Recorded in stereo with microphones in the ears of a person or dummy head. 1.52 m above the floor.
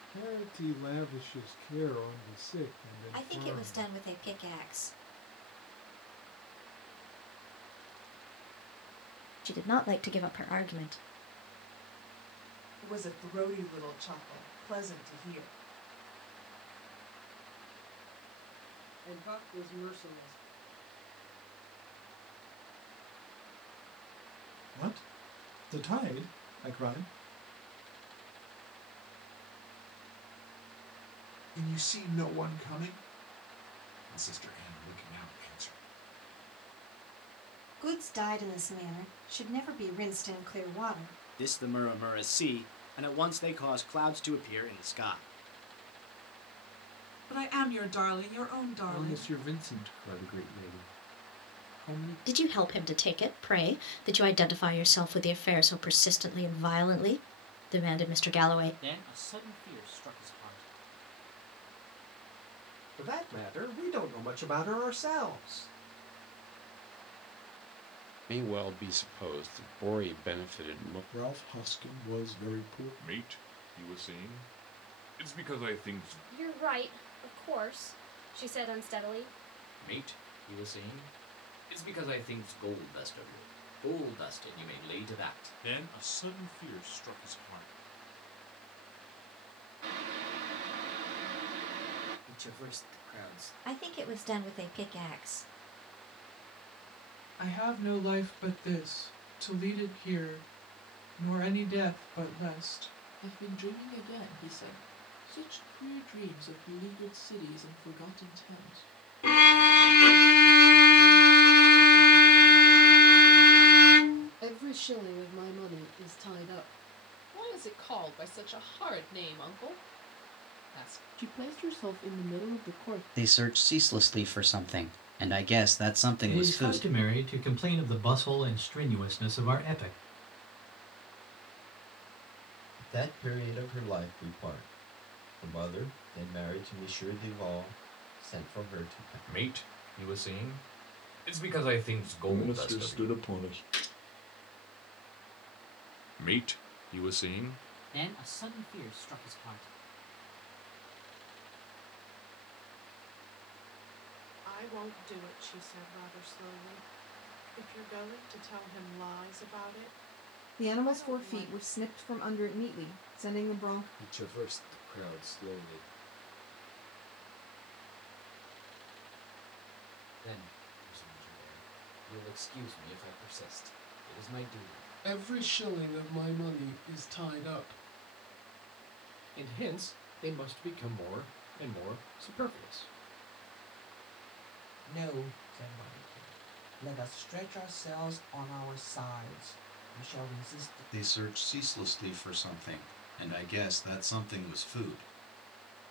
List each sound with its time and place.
0.1 s a man speaking: 60° left (ahead or behind), 0.6 m
3.1 s a woman speaking: 75° left (ahead or behind), 1.2 m
9.4 s a woman speaking: 45° left (ahead or behind), 0.5 m
12.8 s a woman speaking: 10° right (ahead or behind), 1.7 m
19.1 s a woman speaking: 30° left (ahead or behind), 1.4 m
24.8 s a man speaking: 60° right (ahead or behind), 1.3 m
31.6 s a man speaking: 50° left (ahead or behind), 1.3 m
37.8 s a woman speaking: 10° left (ahead or behind), 2 m
41.4 s a man speaking: 80° left, 0.6 m
47.3 s a woman speaking: 85° left, 1.4 m
48.9 s a man speaking: 60° left (ahead or behind), 0.9 m
52.3 s a woman speaking: 75° left (ahead or behind), 0.6 m
58.8 s a man speaking: 35° right (ahead or behind), 0.8 m
63.0 s a man speaking: 25° right (ahead or behind), 1.2 m
68.3 s a man speaking: 15° right (ahead or behind), 0.5 m
71.1 s a man speaking: 60° left (ahead or behind), 0.9 m
73.0 s a man speaking: 5° right (ahead or behind), 0.7 m
76.3 s a woman speaking: 45° right (ahead or behind), 1.3 m
79.8 s a man speaking: 70° left (ahead or behind), 1.2 m
85.6 s a man speaking: 70° left (ahead or behind), 0.8 m
89.8 s boiling: 30° right (ahead or behind), 0.6 m
92.3 s a man speaking: 15° right (ahead or behind), 1.5 m
93.7 s a woman speaking: centre (ahead or behind), 0.8 m
97.4 s a woman speaking: 55° left (ahead or behind), 1.5 m
103.2 s a woman speaking: 50° left (ahead or behind), 1.1 m
109.2 s a violin: 80° left, 0.7 m
114.4 s a woman speaking: 25° right (ahead or behind), 0.9 m
117.3 s a woman speaking: 20° left (ahead or behind), 0.6 m
121.2 s a woman speaking: 5° left (ahead or behind), 1.2 m
123.2 s a man speaking: 15° right (ahead or behind), 0.7 m
126.3 s a man speaking: 10° left (ahead or behind), 2 m
132.8 s a man speaking: 20° left (ahead or behind), 2 m
139.3 s a man speaking: 10° left (ahead or behind), 2.0 m
142.3 s a man speaking: 25° left (ahead or behind), 0.7 m
143.7 s a gunshot: 55° left (ahead or behind), 0.6 m
146.2 s a man speaking: 75° left (ahead or behind), 0.5 m
147.9 s a man speaking: 15° left (ahead or behind), 2 m
154.4 s a woman speaking: 35° right (ahead or behind), 1.6 m
160.6 s a woman speaking: 35° left (ahead or behind), 0.5 m
164.0 s a man speaking: 65° left (ahead or behind), 0.7 m
170.2 s a man speaking: 15° left (ahead or behind), 1.9 m
175.0 s a woman speaking: 10° left (ahead or behind), 2.0 m
179.4 s a man speaking: 30° left (ahead or behind), 1.7 m
184.9 s a woman speaking: 20° left (ahead or behind), 2 m
190.9 s a man speaking: 80° left, 1.3 m